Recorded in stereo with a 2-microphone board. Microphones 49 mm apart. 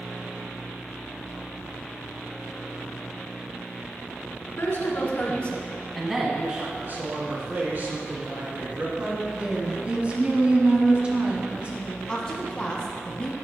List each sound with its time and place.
4.6 s a woman speaking: 55° left (ahead or behind), 1.8 m; by 6.7 s 30° right (ahead or behind), 1.3 m
6.8 s a man speaking: 45° right (ahead or behind), 2.5 m
9.0 s a woman speaking: 25° right (ahead or behind), 1.5 m
12.1 s a woman speaking: 20° left (ahead or behind), 1.0 m